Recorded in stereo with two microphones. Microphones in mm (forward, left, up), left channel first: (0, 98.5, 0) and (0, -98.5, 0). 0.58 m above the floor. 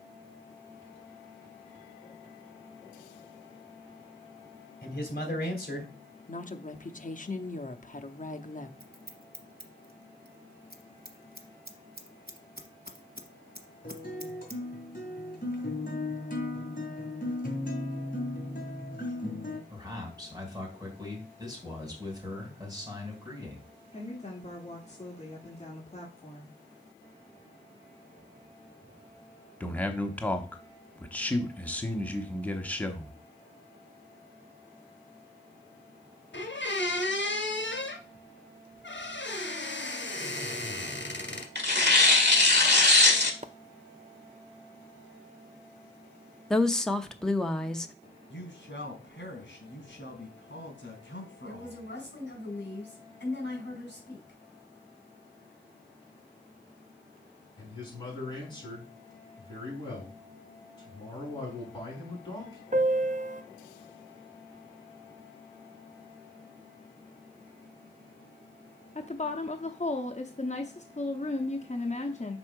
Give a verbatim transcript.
And his mother answered, Not a reputation in Europe had a rag left. Perhaps, I thought quickly, this was, with her, a sign of greeting. Henry Dunbar walked slowly up and down the platform. Don't have no talk, but shoot as soon as you can get a show. Those soft blue eyes. You shall perish, you shall be called to account for all. There was a rustling of the leaves, and then I heard her speak. And his mother answered, Very well. Tomorrow I will buy him a donkey. At the bottom of the hole is the nicest little room you can imagine.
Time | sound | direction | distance
4.8 | a man speaking | 50° left (ahead or behind) | 2.5 m
6.3 | a woman speaking | 40° left (ahead or behind) | 0.7 m
8.8 | scissors | 55° right (ahead or behind) | 1.1 m
13.8 | a guitar | 50° left (ahead or behind) | 2 m
19.7 | a man speaking | 20° right (ahead or behind) | 3.5 m
23.9 | a woman speaking | 35° left (ahead or behind) | 1.7 m
29.6 | a man speaking | 5° left (ahead or behind) | 1.1 m
36.3 | a squeak | 70° left (ahead or behind) | 1.9 m
41.5 | tearing paper | 60° right (ahead or behind) | 1.7 m
43.4 | a splash | 35° right (ahead or behind) | 0.5 m
46.5 | a woman speaking | 5° left (ahead or behind) | 0.7 m
48.3 | a man speaking | 65° left (ahead or behind) | 4 m
51.5 | a woman speaking | 60° left (ahead or behind) | 4.5 m
57.6 | a man speaking | 25° left (ahead or behind) | 5.5 m
62.7 | a piano | 40° right (ahead or behind) | 0.5 m
69.0 | a woman speaking | 35° left (ahead or behind) | 0.8 m